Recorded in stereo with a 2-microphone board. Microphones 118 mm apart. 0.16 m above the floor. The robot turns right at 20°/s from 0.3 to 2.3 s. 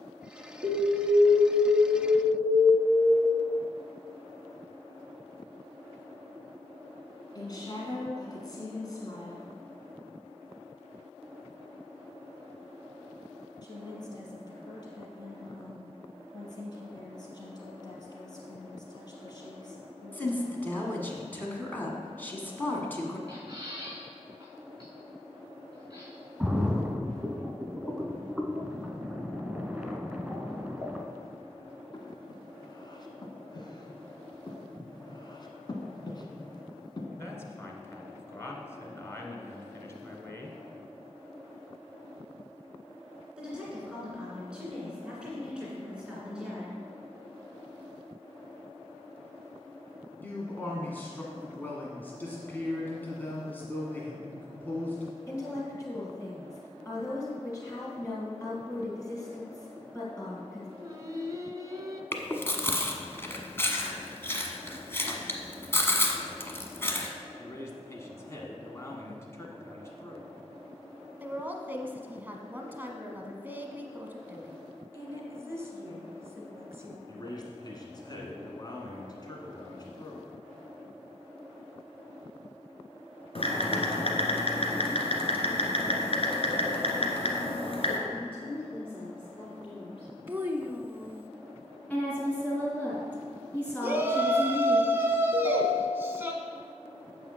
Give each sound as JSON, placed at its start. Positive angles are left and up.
{"t": 0.6, "sound": "an alarm", "azimuth_deg": 50, "distance_m": 3.0}
{"t": 7.3, "sound": "a woman speaking", "side_deg": 35, "distance_m": 1.6}
{"t": 13.6, "sound": "a woman speaking", "side_deg": 35, "distance_m": 3.0}
{"t": 20.1, "sound": "a woman speaking", "side_deg": 15, "distance_m": 1.6}
{"t": 23.3, "sound": "a squeak", "side_deg": -30, "distance_m": 3.0}
{"t": 26.4, "sound": "a splash", "side_deg": -5, "distance_m": 1.0}
{"t": 31.9, "sound": "breathing", "side_deg": 35, "distance_m": 1.6}
{"t": 37.2, "sound": "a man speaking", "side_deg": 25, "distance_m": 1.7}
{"t": 43.4, "sound": "a woman speaking", "side_deg": -5, "distance_m": 2.0}
{"t": 50.2, "sound": "a man speaking", "side_deg": 15, "distance_m": 1.4}
{"t": 55.3, "sound": "a woman speaking", "side_deg": 25, "distance_m": 2.0}
{"t": 60.8, "sound": "singing", "side_deg": -30, "distance_m": 0.8}
{"t": 62.1, "sound": "chewing", "side_deg": 20, "distance_m": 1.1}
{"t": 67.4, "sound": "a man speaking", "side_deg": 25, "distance_m": 1.2}
{"t": 71.2, "sound": "a woman speaking", "side_deg": -15, "distance_m": 1.0}
{"t": 74.9, "sound": "a woman speaking", "side_deg": -20, "distance_m": 2.0}
{"t": 77.1, "sound": "a man speaking", "side_deg": 35, "distance_m": 1.5}
{"t": 83.3, "sound": "typing on a keyboard", "side_deg": 60, "distance_m": 1.7}
{"t": 88.1, "sound": "a woman speaking", "side_deg": 55, "distance_m": 3.0}
{"t": 90.3, "sound": "a child speaking", "side_deg": -20, "distance_m": 0.6}
{"t": 91.9, "sound": "a woman speaking", "side_deg": 15, "distance_m": 1.6}
{"t": 93.8, "sound": "a shout", "side_deg": -20, "distance_m": 1.2}
{"t": 95.3, "sound": "a ringtone", "side_deg": 55, "distance_m": 1.9}